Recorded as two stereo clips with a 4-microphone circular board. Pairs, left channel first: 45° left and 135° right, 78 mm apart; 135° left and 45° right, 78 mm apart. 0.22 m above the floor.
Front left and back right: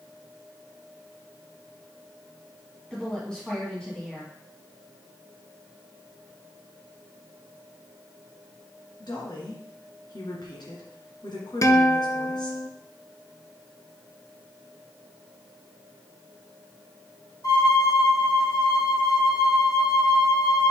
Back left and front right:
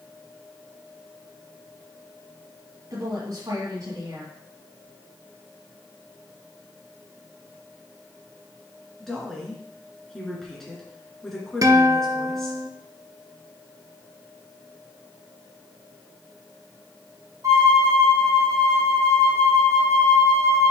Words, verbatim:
The bullet was fired into the air. Dolly, he repeated, with a quiver in his voice.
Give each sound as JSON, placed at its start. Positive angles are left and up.
{"t": 2.9, "sound": "a woman speaking", "azimuth_deg": -35, "distance_m": 2.0}
{"t": 9.0, "sound": "a woman speaking", "azimuth_deg": 50, "distance_m": 2.5}
{"t": 11.6, "sound": "a guitar", "azimuth_deg": 0, "distance_m": 0.6}
{"t": 17.4, "sound": "a violin", "azimuth_deg": 5, "distance_m": 3.5}